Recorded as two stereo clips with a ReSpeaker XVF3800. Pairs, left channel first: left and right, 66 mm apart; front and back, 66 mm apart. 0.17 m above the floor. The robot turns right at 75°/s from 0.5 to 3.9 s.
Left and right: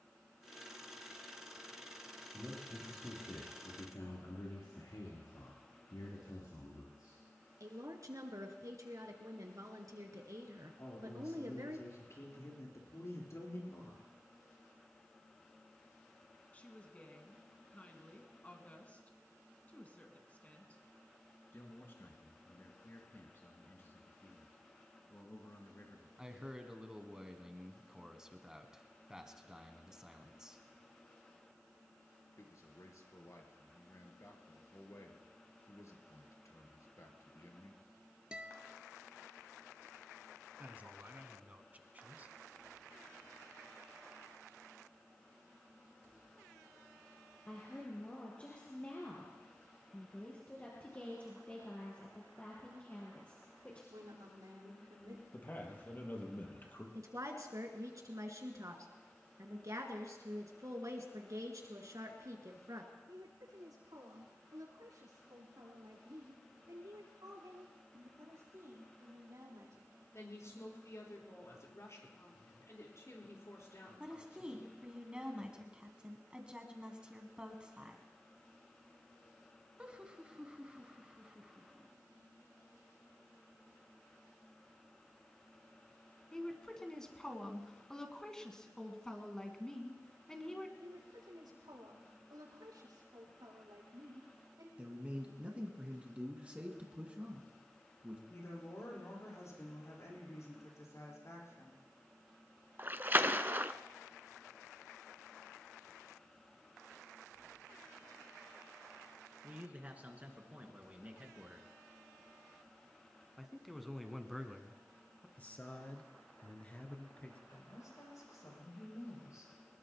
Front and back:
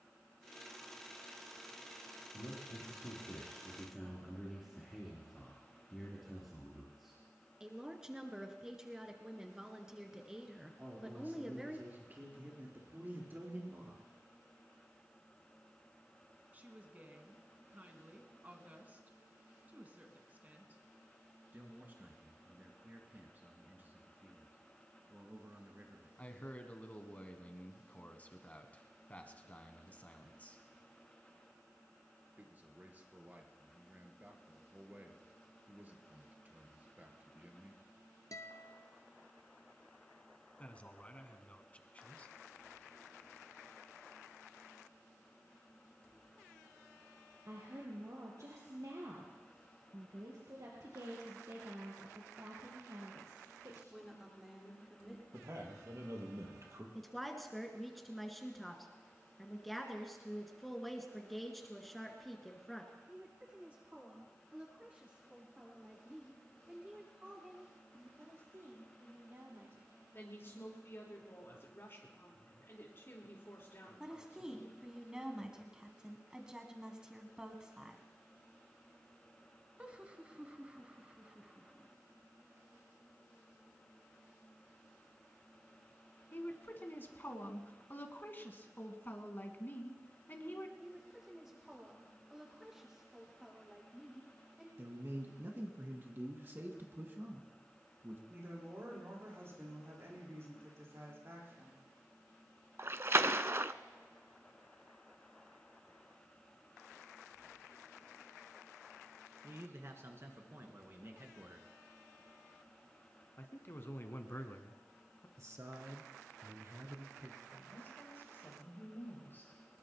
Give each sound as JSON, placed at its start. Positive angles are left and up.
{"t": 2.3, "sound": "a man speaking", "azimuth_deg": -25, "distance_m": 4.0}
{"t": 7.6, "sound": "a woman speaking", "azimuth_deg": -105, "distance_m": 1.9}
{"t": 10.8, "sound": "a man speaking", "azimuth_deg": 125, "distance_m": 3.5}
{"t": 16.5, "sound": "a woman speaking", "azimuth_deg": 140, "distance_m": 2.0}
{"t": 21.5, "sound": "a man speaking", "azimuth_deg": 130, "distance_m": 2.5}
{"t": 26.2, "sound": "a man speaking", "azimuth_deg": -20, "distance_m": 1.3}
{"t": 32.4, "sound": "a man speaking", "azimuth_deg": 120, "distance_m": 2.5}
{"t": 38.3, "sound": "a guitar", "azimuth_deg": -15, "distance_m": 1.2}
{"t": 40.6, "sound": "a man speaking", "azimuth_deg": -50, "distance_m": 1.2}
{"t": 47.5, "sound": "a woman speaking", "azimuth_deg": 155, "distance_m": 3.0}
{"t": 53.9, "sound": "a woman speaking", "azimuth_deg": -100, "distance_m": 7.0}
{"t": 55.3, "sound": "a man speaking", "azimuth_deg": 150, "distance_m": 3.5}
{"t": 57.0, "sound": "a woman speaking", "azimuth_deg": -90, "distance_m": 2.5}
{"t": 63.1, "sound": "a woman speaking", "azimuth_deg": -110, "distance_m": 7.0}
{"t": 68.2, "sound": "a woman speaking", "azimuth_deg": -135, "distance_m": 6.5}
{"t": 70.1, "sound": "a woman speaking", "azimuth_deg": 50, "distance_m": 4.5}
{"t": 74.0, "sound": "a woman speaking", "azimuth_deg": -130, "distance_m": 1.4}
{"t": 79.8, "sound": "laughter", "azimuth_deg": -140, "distance_m": 1.4}
{"t": 86.3, "sound": "a woman speaking", "azimuth_deg": 15, "distance_m": 1.8}
{"t": 90.8, "sound": "a woman speaking", "azimuth_deg": -100, "distance_m": 6.0}
{"t": 94.8, "sound": "a man speaking", "azimuth_deg": -150, "distance_m": 2.0}
{"t": 98.3, "sound": "a woman speaking", "azimuth_deg": 130, "distance_m": 7.0}
{"t": 102.8, "sound": "a splash", "azimuth_deg": -140, "distance_m": 0.5}
{"t": 109.4, "sound": "a man speaking", "azimuth_deg": -150, "distance_m": 2.0}
{"t": 113.4, "sound": "a man speaking", "azimuth_deg": 0, "distance_m": 1.2}
{"t": 115.4, "sound": "a man speaking", "azimuth_deg": 150, "distance_m": 2.0}
{"t": 117.5, "sound": "a woman speaking", "azimuth_deg": 55, "distance_m": 8.0}